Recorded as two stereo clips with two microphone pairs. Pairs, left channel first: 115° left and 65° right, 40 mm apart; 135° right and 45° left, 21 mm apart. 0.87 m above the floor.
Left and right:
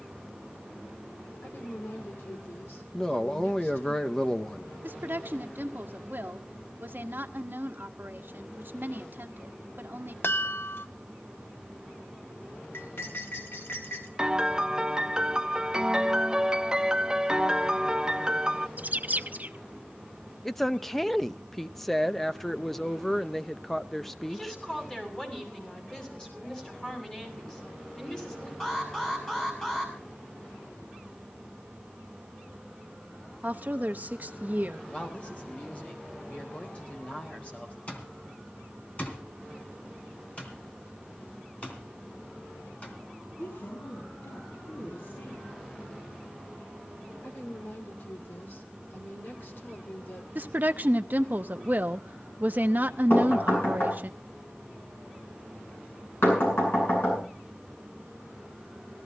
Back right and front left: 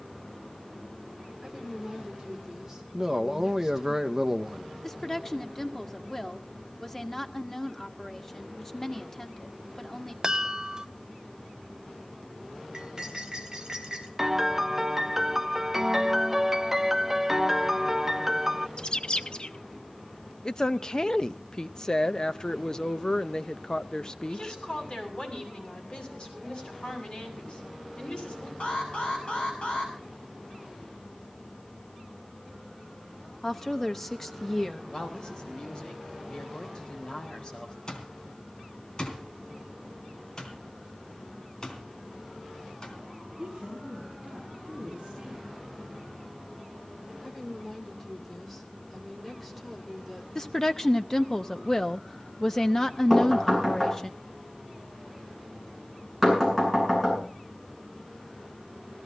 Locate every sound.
1.4 s a woman speaking: 125° left, 3.5 m
2.9 s a man speaking: 75° left, 0.9 m
4.8 s a woman speaking: 70° right, 1.5 m
10.2 s a chime: 100° left, 0.7 m
12.7 s cutlery clinking: 105° left, 2.5 m
14.2 s a piano: 25° right, 0.5 m
18.8 s a bird: 100° right, 0.7 m
20.4 s a woman speaking: 165° right, 0.7 m
24.3 s a woman speaking: straight behind, 7 m
28.6 s an alarm: 175° right, 7 m
33.4 s a woman speaking: 75° right, 1.1 m
34.9 s a woman speaking: 165° left, 4.5 m
37.9 s an alarm clock: 170° left, 3.5 m
43.4 s a woman speaking: 110° left, 7 m
47.2 s a woman speaking: 145° left, 2.5 m
50.4 s a woman speaking: 80° right, 0.6 m
53.1 s knocking: 130° left, 8.5 m